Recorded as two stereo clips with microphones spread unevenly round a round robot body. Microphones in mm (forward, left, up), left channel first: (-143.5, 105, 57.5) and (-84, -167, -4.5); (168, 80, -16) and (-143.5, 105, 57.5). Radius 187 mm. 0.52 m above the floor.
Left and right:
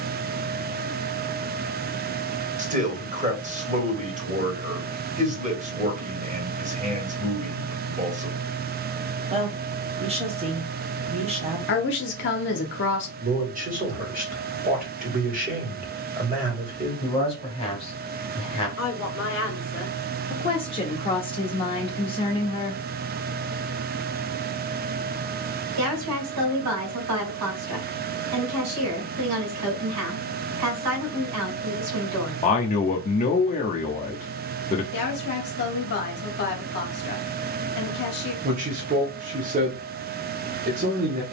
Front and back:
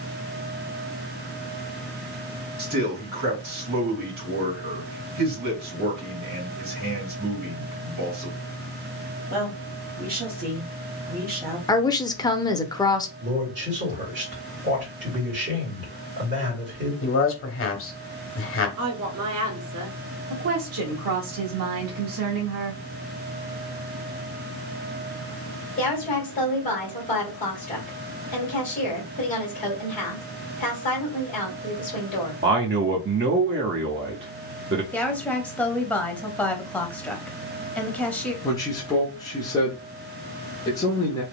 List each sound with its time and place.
2.6 s a man speaking: 135° right, 2 m
9.3 s a woman speaking: 115° right, 1.2 m
11.7 s a woman speaking: 50° left, 0.8 m
13.2 s a man speaking: 120° right, 2 m
17.0 s a man speaking: 25° left, 1.4 m
18.8 s a woman speaking: 150° left, 1.7 m
20.3 s a woman speaking: straight behind, 1.4 m
25.8 s a woman speaking: 65° right, 2.0 m
32.4 s a man speaking: 155° left, 0.7 m
34.9 s a woman speaking: 55° left, 1.1 m
38.4 s a man speaking: 60° right, 0.9 m